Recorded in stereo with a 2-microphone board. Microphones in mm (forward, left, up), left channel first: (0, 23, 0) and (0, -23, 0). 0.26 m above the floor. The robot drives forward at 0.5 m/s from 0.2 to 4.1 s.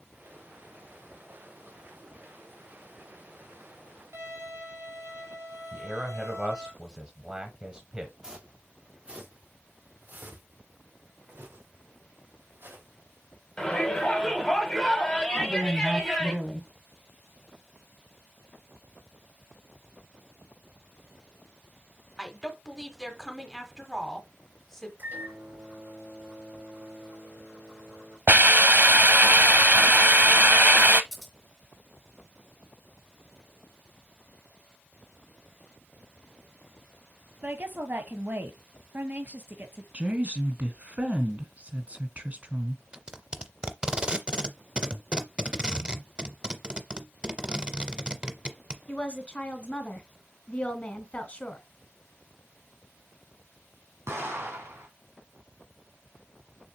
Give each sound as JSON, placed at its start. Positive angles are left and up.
{"t": 4.1, "sound": "a violin", "side_deg": -75, "distance_m": 1.7}
{"t": 5.7, "sound": "a man speaking", "side_deg": -20, "distance_m": 0.9}
{"t": 8.2, "sound": "footsteps", "side_deg": -15, "distance_m": 1.3}
{"t": 13.6, "sound": "a shout", "side_deg": 20, "distance_m": 1.2}
{"t": 15.3, "sound": "a woman speaking", "side_deg": 10, "distance_m": 1.2}
{"t": 22.2, "sound": "a woman speaking", "side_deg": 10, "distance_m": 1.1}
{"t": 25.0, "sound": "a microwave", "side_deg": -55, "distance_m": 4.0}
{"t": 28.3, "sound": "a hiss", "side_deg": -45, "distance_m": 0.5}
{"t": 31.1, "sound": "scissors", "side_deg": 0, "distance_m": 2.5}
{"t": 37.4, "sound": "a woman speaking", "side_deg": -50, "distance_m": 1.5}
{"t": 39.9, "sound": "a woman speaking", "side_deg": -35, "distance_m": 1.1}
{"t": 42.9, "sound": "tape being pulled", "side_deg": -20, "distance_m": 0.6}
{"t": 48.9, "sound": "a woman speaking", "side_deg": 30, "distance_m": 1.2}
{"t": 54.1, "sound": "an explosion", "side_deg": -80, "distance_m": 2.0}